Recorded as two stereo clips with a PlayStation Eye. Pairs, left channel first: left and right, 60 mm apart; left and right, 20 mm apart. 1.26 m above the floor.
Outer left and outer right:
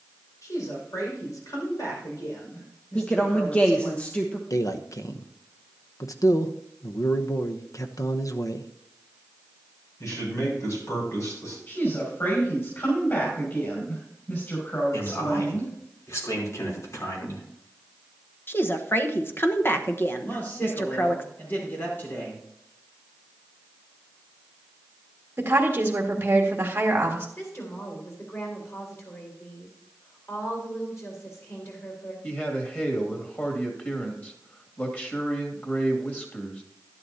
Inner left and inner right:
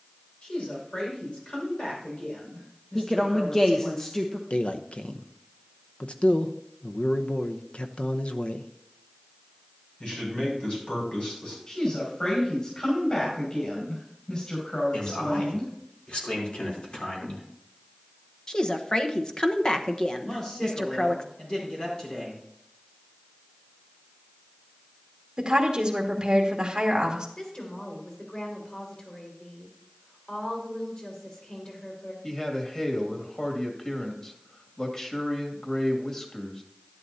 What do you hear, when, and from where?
0.4 s a woman speaking: 70° left (ahead or behind), 5.5 m
3.0 s a woman speaking: 20° left (ahead or behind), 0.9 m
4.5 s a man speaking: 65° left (ahead or behind), 0.8 m
10.0 s a man speaking: 50° left (ahead or behind), 7 m
11.7 s a woman speaking: 45° left (ahead or behind), 6 m
14.9 s a man speaking: 55° left (ahead or behind), 3.5 m
18.5 s a woman speaking: 35° left (ahead or behind), 1.0 m
20.2 s a man speaking: 35° left (ahead or behind), 4.5 m
25.4 s a woman speaking: 35° right (ahead or behind), 2 m
27.4 s a woman speaking: 50° left (ahead or behind), 4 m
32.2 s a man speaking: 30° left (ahead or behind), 2 m